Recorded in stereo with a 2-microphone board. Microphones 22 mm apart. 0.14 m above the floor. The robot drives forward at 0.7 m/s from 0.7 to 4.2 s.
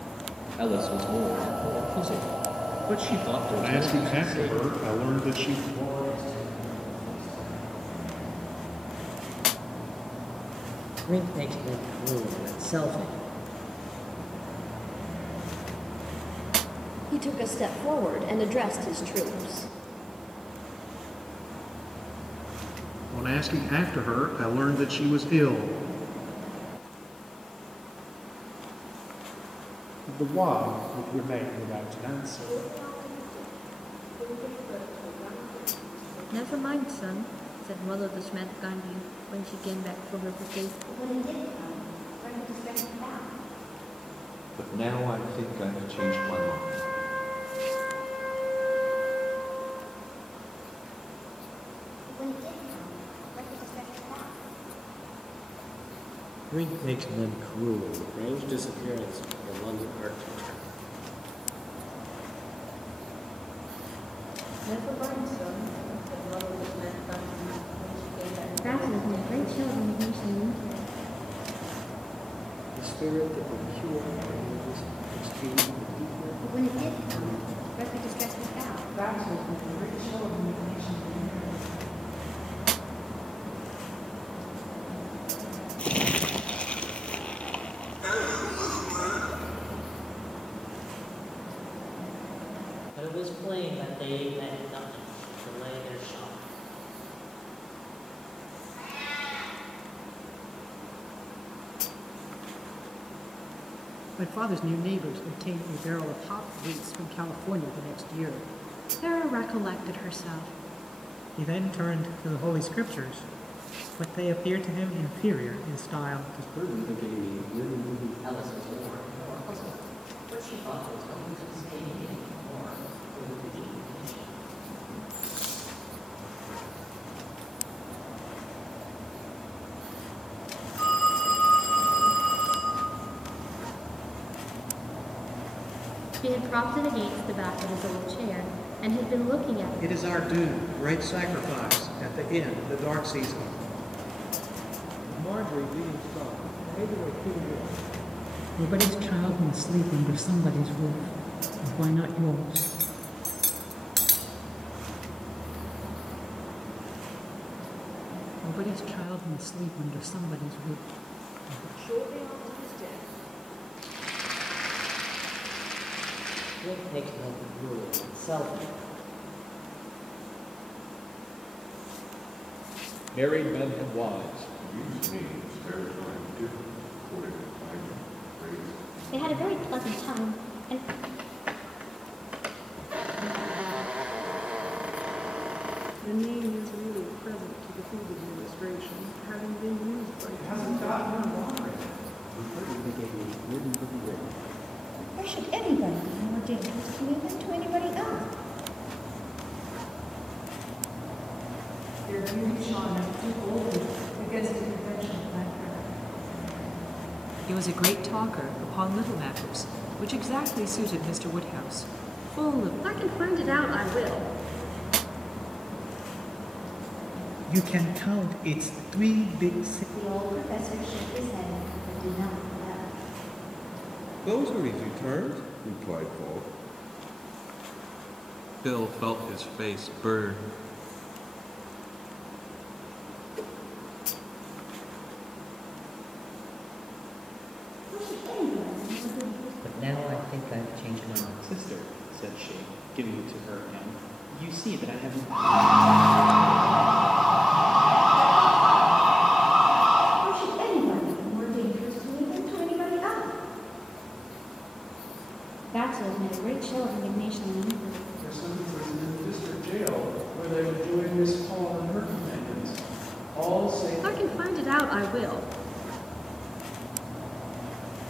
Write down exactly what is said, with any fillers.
Ellis was more inclusive, but she thought there was I asked him after her. I learned that she drink makes me cruel and selfish. He took a step forward and addressed his troops. On asking after her, I learned that she was ill. The one would remain without an answer. Never mind, son, said Mother de Smet kindly when she came back for her vacation. When he did come, where did he bring him back? But now I think I have changed my mind. When he did come, where did he bring him back? Drink makes men cruel. Strange disappearance of the London art teacher. Never mind, son, said Mother de Smet kindly when she came back. That is a great show of invention. The spirit that will cure our illness is keen. When it did come, where could distress be found? That is a great show of invention. But it was plain that they had nothing to lay their shop. My father's new neighbors obtained a barrel of hop wheats from California the next year. Sarah recollected herself. He then turned to the Holy Scriptures, but they appeared to him inferior in style. His burden became a little movie. Ellis was more more puzzled, but she thought it was going to stay more with the deep condition. He had propped it against the back of his old chair, and had been looking at it. It is our doom, great sacrifice, at the end of the dark season. Marjorie being strong, maybe we're too young. Nobody's child must sleep under somebody's roof, and why not yours? Nobody's child must sleep under somebody's roof. Shortly after his death, what makes men cruel and selfish? Married men and wives. These names bear time different according to time and phrase. They had a very pleasant time, and the name is really present to the food administration, having been used by it hasn't gotten more water. Why should anybody be more dangerous to me than to anybody else? Their beauty shone as too old against the conventional background. He was a great talker upon little matters, which exactly suited Mister Woodhouse. Full of, I can find it out, I will. You can count its three big six. The old professor shook his head but did not laugh. Those are easy terms, replied Paul. Bill felt his face burn. But now I think I've changed my mind. Sister, said she, giving it to her hand, you see that I haven't... How should anybody be more dangerous to me than to anybody else? Baxter made a great show of indignation in England. There's some prison in district jail where they were doing this call on her companions. All say... If I can find it out, I will.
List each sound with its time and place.
0.6 s a man speaking: 35° right (ahead or behind), 3 m; by 4.5 s 45° right (ahead or behind), 2.5 m
3.5 s a man speaking: 35° right (ahead or behind), 2.5 m; by 5.6 s 30° right (ahead or behind), 2.5 m
5.7 s a man speaking: 70° left (ahead or behind), 7 m
11.1 s a man speaking: 40° right (ahead or behind), 2 m
17.1 s a woman speaking: 15° left (ahead or behind), 2.5 m
23.1 s a man speaking: centre (ahead or behind), 1.1 m
30.1 s a man speaking: centre (ahead or behind), 3.5 m
32.4 s a man speaking: 70° left (ahead or behind), 6 m
36.3 s a woman speaking: 20° right (ahead or behind), 1.3 m
40.9 s a woman speaking: 60° left (ahead or behind), 8.5 m
44.6 s a man speaking: 40° left (ahead or behind), 3.5 m
46.0 s a trumpet: 15° right (ahead or behind), 9 m
52.1 s a woman speaking: 45° left (ahead or behind), 5.5 m
56.5 s a man speaking: 25° right (ahead or behind), 1.5 m
58.2 s a man speaking: 10° left (ahead or behind), 2 m
64.7 s a woman speaking: 5° left (ahead or behind), 5.5 m
68.6 s a woman speaking: 50° left (ahead or behind), 1.7 m
72.8 s a man speaking: 55° right (ahead or behind), 2.5 m
76.4 s a woman speaking: 20° left (ahead or behind), 2.5 m
78.9 s a woman speaking: 80° left, 7.5 m
85.8 s crumpling: 75° left (ahead or behind), 0.6 m
88.0 s a cough: 65° left (ahead or behind), 6.5 m
93.0 s a man speaking: 65° left (ahead or behind), 5.5 m
98.8 s a cat meowing: 80° left, 9.5 m
104.2 s a woman speaking: 20° right (ahead or behind), 1.1 m
109.0 s a woman speaking: 35° left (ahead or behind), 1.4 m
111.4 s a man speaking: 40° left (ahead or behind), 1.3 m
116.5 s a man speaking: 65° left (ahead or behind), 4 m
118.2 s a man speaking: 10° right (ahead or behind), 8 m
125.1 s a dropped coin: 80° left, 7 m
130.8 s a phone ringing: 85° left, 7 m
136.2 s a woman speaking: 10° left (ahead or behind), 2.5 m
139.8 s a man speaking: 15° left (ahead or behind), 2.5 m
145.1 s a man speaking: 35° left (ahead or behind), 1.8 m
148.6 s a woman speaking: 40° right (ahead or behind), 2 m
152.6 s cutlery clinking: 5° left (ahead or behind), 1.0 m
158.4 s a woman speaking: 20° left (ahead or behind), 1.5 m
161.8 s a man speaking: 5° left (ahead or behind), 3 m
163.8 s a rattle: 35° left (ahead or behind), 3.5 m
166.6 s a man speaking: 65° left (ahead or behind), 4 m
173.1 s a man speaking: 55° left (ahead or behind), 2 m
174.6 s a man speaking: 10° right (ahead or behind), 8.5 m
179.1 s a woman speaking: 60° left (ahead or behind), 3 m
180.9 s a squeak: 80° right, 1.4 m
186.0 s a woman speaking: 15° left (ahead or behind), 1.2 m
190.3 s a man speaking: 65° left (ahead or behind), 7.5 m
192.5 s a man speaking: 5° left (ahead or behind), 3 m
195.2 s a woman speaking: 45° right (ahead or behind), 3 m
202.1 s a woman speaking: 25° right (ahead or behind), 10 m
207.5 s a woman speaking: centre (ahead or behind), 1.2 m
212.8 s a woman speaking: 35° right (ahead or behind), 2 m
217.5 s a man speaking: 55° right (ahead or behind), 2 m
219.9 s a woman speaking: 50° left (ahead or behind), 7 m
224.3 s a man speaking: 5° right (ahead or behind), 1.8 m
228.6 s a man speaking: 15° right (ahead or behind), 1.0 m
233.4 s a whoosh: 5° right (ahead or behind), 3 m
237.9 s a woman speaking: 35° right (ahead or behind), 6 m
239.6 s a man speaking: 55° right (ahead or behind), 3 m
241.4 s a man speaking: 55° right (ahead or behind), 2.5 m
245.3 s a siren: 5° left (ahead or behind), 6 m; by 250.1 s 25° left (ahead or behind), 9 m
250.2 s a woman speaking: 75° left (ahead or behind), 8.5 m
255.7 s a woman speaking: 35° left (ahead or behind), 3.5 m
258.2 s a woman speaking: 55° left (ahead or behind), 7.5 m
264.0 s a woman speaking: 30° right (ahead or behind), 1.3 m